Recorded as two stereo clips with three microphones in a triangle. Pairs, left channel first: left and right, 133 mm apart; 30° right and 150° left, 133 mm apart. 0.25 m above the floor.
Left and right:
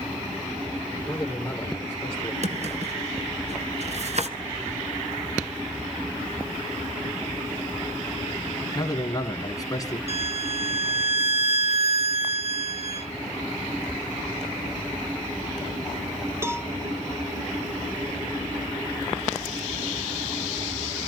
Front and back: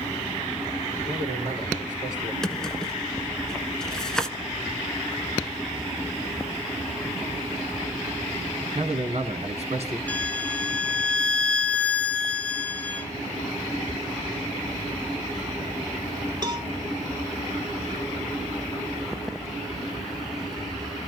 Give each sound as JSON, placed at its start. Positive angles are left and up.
{"t": 1.1, "sound": "a man speaking", "azimuth_deg": 175, "distance_m": 8.0}
{"t": 2.4, "sound": "a drawer", "azimuth_deg": -115, "distance_m": 1.5}
{"t": 8.8, "sound": "a man speaking", "azimuth_deg": 145, "distance_m": 2.0}
{"t": 10.1, "sound": "a violin", "azimuth_deg": -105, "distance_m": 2.0}
{"t": 16.4, "sound": "a cowbell", "azimuth_deg": -155, "distance_m": 1.2}